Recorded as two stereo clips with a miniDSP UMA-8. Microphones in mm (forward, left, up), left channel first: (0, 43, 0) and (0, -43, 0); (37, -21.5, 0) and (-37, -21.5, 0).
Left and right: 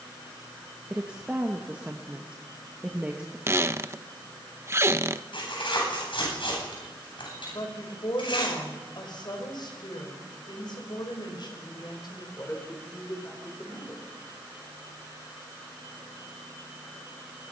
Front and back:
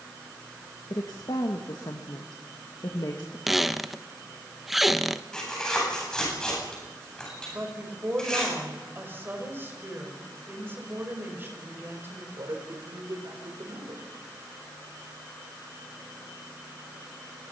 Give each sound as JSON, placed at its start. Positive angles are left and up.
{"t": 0.9, "sound": "a woman speaking", "azimuth_deg": -15, "distance_m": 1.9}
{"t": 3.5, "sound": "a squeak", "azimuth_deg": -95, "distance_m": 0.8}
{"t": 5.3, "sound": "tearing paper", "azimuth_deg": 80, "distance_m": 9.5}
{"t": 7.5, "sound": "a woman speaking", "azimuth_deg": 120, "distance_m": 6.0}
{"t": 12.3, "sound": "a man speaking", "azimuth_deg": 150, "distance_m": 5.0}